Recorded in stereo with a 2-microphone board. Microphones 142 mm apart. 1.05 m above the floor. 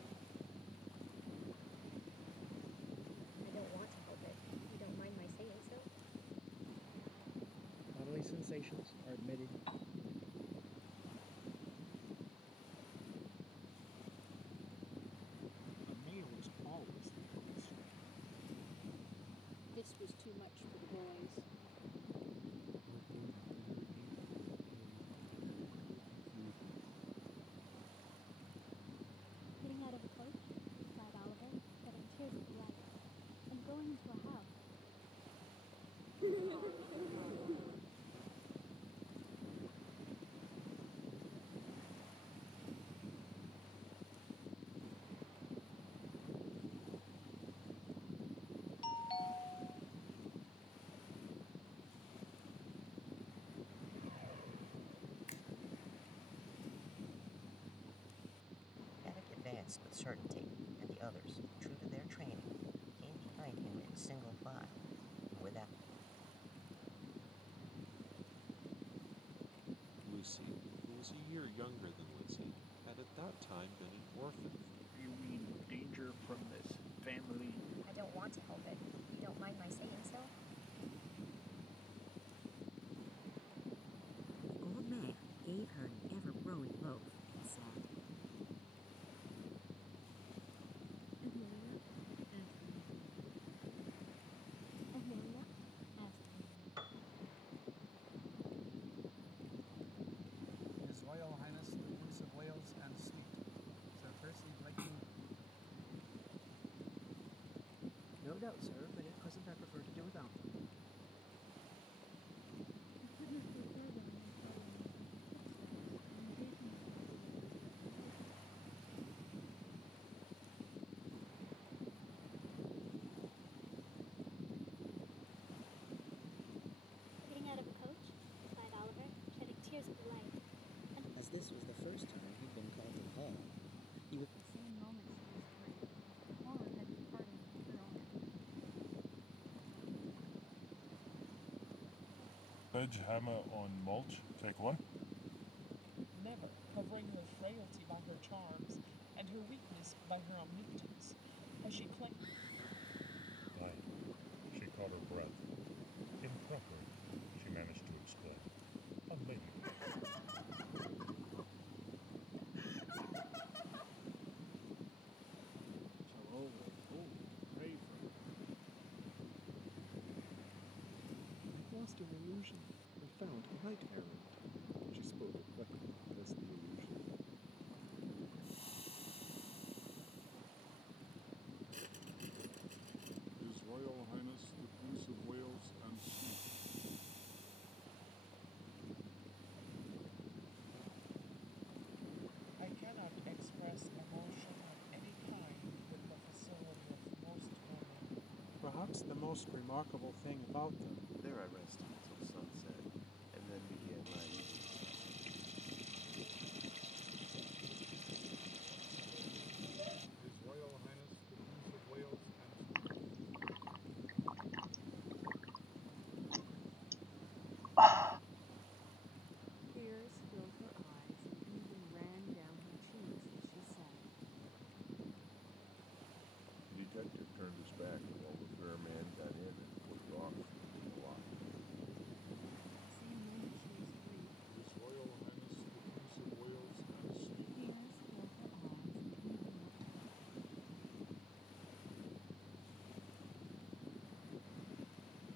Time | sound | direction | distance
3.4 | a woman speaking | 85° left | ?
8.0 | a man speaking | 5° right (ahead or behind) | ?
9.7 | a piano | 45° left (ahead or behind) | ?
15.9 | a man speaking | 50° left (ahead or behind) | ?
19.7 | a woman speaking | 50° left (ahead or behind) | ?
22.9 | a man speaking | 65° right (ahead or behind) | ?
29.6 | a woman speaking | 40° left (ahead or behind) | ?
36.2 | laughter | 35° right (ahead or behind) | ?
48.8 | a doorbell | 35° left (ahead or behind) | ?
53.9 | a whoosh | 65° right (ahead or behind) | ?
55.3 | a finger snap | 55° left (ahead or behind) | ?
59.0 | a man speaking | 5° right (ahead or behind) | ?
70.0 | a man speaking | 40° right (ahead or behind) | ?
74.9 | a man speaking | 10° left (ahead or behind) | ?
77.9 | a woman speaking | 15° right (ahead or behind) | ?
84.5 | a woman speaking | 15° left (ahead or behind) | ?
91.2 | a woman speaking | 70° left (ahead or behind) | ?
94.9 | a woman speaking | 40° left (ahead or behind) | ?
96.8 | a piano | 25° right (ahead or behind) | ?
100.8 | a man speaking | 25° right (ahead or behind) | ?
104.8 | a snare drum | 15° right (ahead or behind) | ?
108.2 | a man speaking | 5° left (ahead or behind) | ?
113.0 | a woman speaking | 65° left (ahead or behind) | ?
127.3 | a woman speaking | 50° right (ahead or behind) | ?
131.2 | a man speaking | 45° left (ahead or behind) | ?
134.4 | a woman speaking | 15° right (ahead or behind) | ?
142.7 | hammering | 55° left (ahead or behind) | ?
146.2 | a woman speaking | 55° right (ahead or behind) | ?
152.2 | a scream | 35° left (ahead or behind) | ?
153.6 | a man speaking | 80° right | ?
159.6 | laughter | 20° left (ahead or behind) | ?
166.1 | a man speaking | 70° right (ahead or behind) | ?
171.5 | a man speaking | 50° right (ahead or behind) | ?
178.4 | frying | 45° left (ahead or behind) | ?
181.7 | a drawer | 65° right (ahead or behind) | ?
183.4 | a man speaking | 35° right (ahead or behind) | ?
185.9 | frying | 50° right (ahead or behind) | ?
192.6 | a woman speaking | 70° right (ahead or behind) | ?
198.6 | a man speaking | 45° left (ahead or behind) | ?
201.2 | a man speaking | 10° left (ahead or behind) | ?
204.1 | frying | 55° right (ahead or behind) | ?
210.2 | a man speaking | 10° right (ahead or behind) | ?
212.8 | a gasp | 20° right (ahead or behind) | ?
219.7 | a woman speaking | 20° right (ahead or behind) | ?
226.7 | a man speaking | 40° right (ahead or behind) | ?
232.8 | a woman speaking | 70° right (ahead or behind) | ?
234.5 | a man speaking | 40° left (ahead or behind) | ?
237.6 | a woman speaking | 45° left (ahead or behind) | ?
239.8 | an explosion | 30° right (ahead or behind) | ?